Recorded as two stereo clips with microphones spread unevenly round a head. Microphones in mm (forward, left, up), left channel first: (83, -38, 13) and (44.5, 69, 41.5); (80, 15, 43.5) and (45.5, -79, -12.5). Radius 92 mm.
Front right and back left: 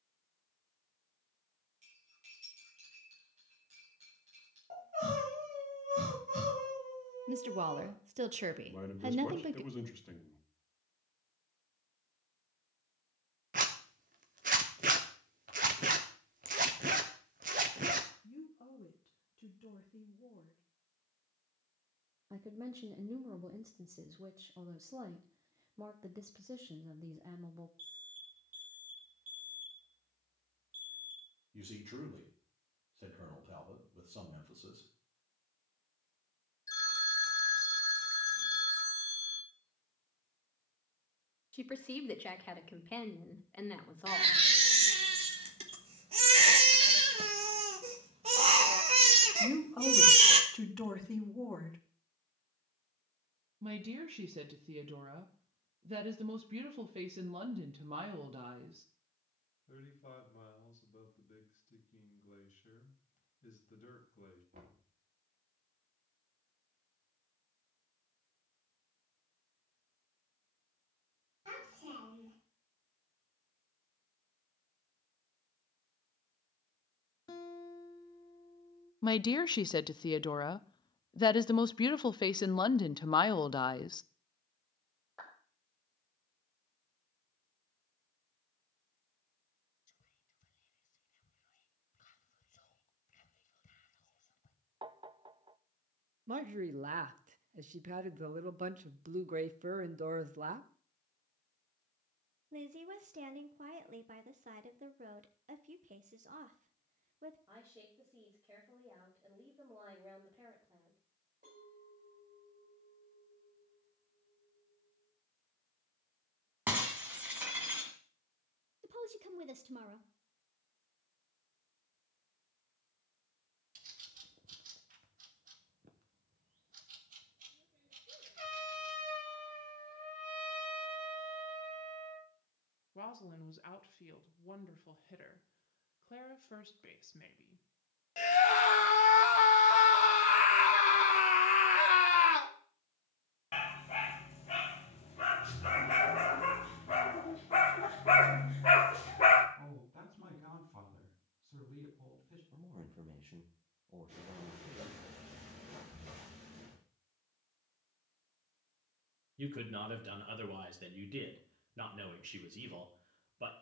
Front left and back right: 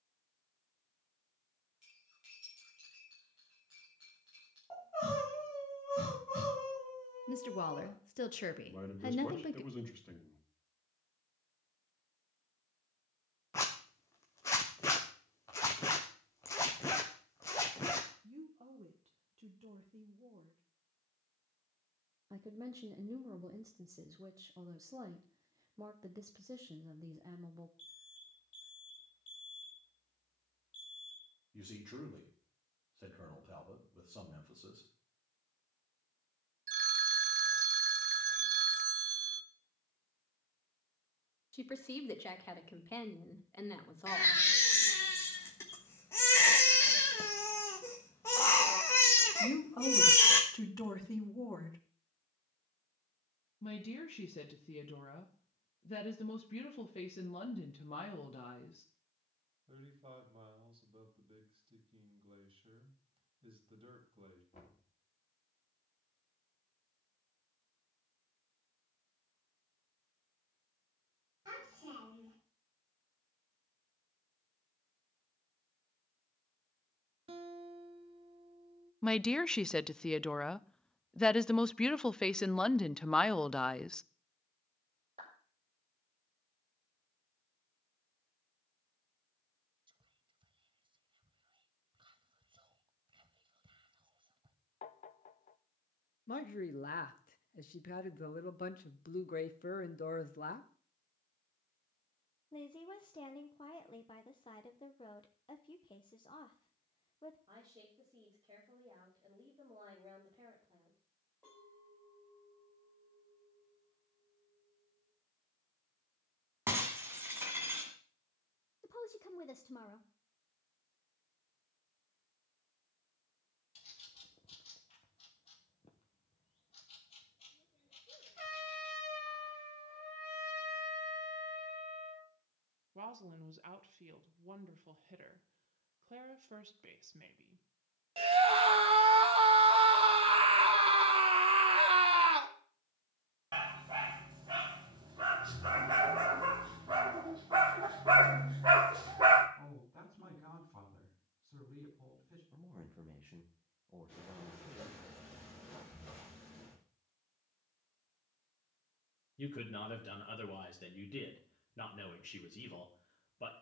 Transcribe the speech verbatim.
Mister Waller, still chirpy, Might have had missed nothing much but that g- was interesting. You owe it to Dorothy Ward. I could mention innumerable instances which, although slight, mark the dispositions of these admirable. You see, truly, said Colonel Talbot, with some emphasis. She perceived that Jack had a companion, and that was all. You owe it to Dorothy Ward. My dear, she said to Theodora, that is the most beautiful face in London to my old eyes. Thirty-five miles above the Big Stickeen Glacier is the Dirt Glacier. Awesome. My dear, she said to Theodora, that is the most beautiful face in London to my old eyes. Marjorie laughed as she patted the little bunch of blue-gray fur in Dora's lap. Lizzie was standing quietly by the side of the road a few paces off. With I shake the seeds carefully out and leave them lying round the parent plant. Suppose you come with us tomorrow. Rosalind was outfield, wonderful hitter. Clara first base, maybe. Oh, that's my godfather, Sir Leopold Fish. For more information, or to volunteer. You could not have done otherwise than you did, not knowing she was evil, but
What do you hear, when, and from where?
1.8 s cutlery clinking: 160° left, 6 m
4.7 s crying: 140° left, 6 m
7.3 s a woman speaking: 85° left, 0.8 m
8.6 s a man speaking: 5° right, 2.5 m
13.5 s a zipper: 145° left, 1.0 m
18.2 s a woman speaking: 95° right, 1.4 m
22.3 s a woman speaking: 175° right, 1.2 m
27.8 s an alarm: 130° left, 3 m
31.5 s a man speaking: 165° left, 4.5 m
36.7 s a phone ringing: 150° right, 0.6 m
41.5 s a woman speaking: 5° left, 2.5 m
44.1 s a baby crying: 115° left, 1.2 m
49.4 s a woman speaking: 15° left, 2.5 m
53.6 s a woman speaking: 90° left, 1.1 m
59.7 s a man speaking: 85° right, 3.5 m
64.5 s knocking: 115° left, 3 m
71.5 s a child speaking: 170° left, 7 m
77.3 s a guitar: 130° right, 0.8 m
79.0 s a woman speaking: 25° right, 0.5 m
85.2 s a clap: 160° right, 4.5 m
89.9 s whispering: 65° right, 1.2 m
94.8 s tapping: 55° left, 0.7 m
96.3 s a man speaking: 100° left, 0.8 m
102.5 s a woman speaking: 120° left, 0.9 m
107.5 s a woman speaking: 175° right, 4.5 m
111.4 s a clink: 150° left, 4.5 m
116.7 s breaking glass: 140° left, 1.6 m
118.8 s a woman speaking: 120° left, 0.8 m
123.8 s a bird: 125° left, 1.2 m
128.4 s a trumpet: 115° left, 5 m
132.9 s a woman speaking: 100° right, 1.1 m
138.2 s a scream: 85° right, 1.9 m
143.5 s a dog barking: 50° right, 1.5 m
149.6 s a man speaking: 170° left, 8.5 m
152.5 s a man speaking: 170° left, 1.7 m
154.1 s breathing: 145° left, 4.5 m
159.4 s a man speaking: 120° left, 2.5 m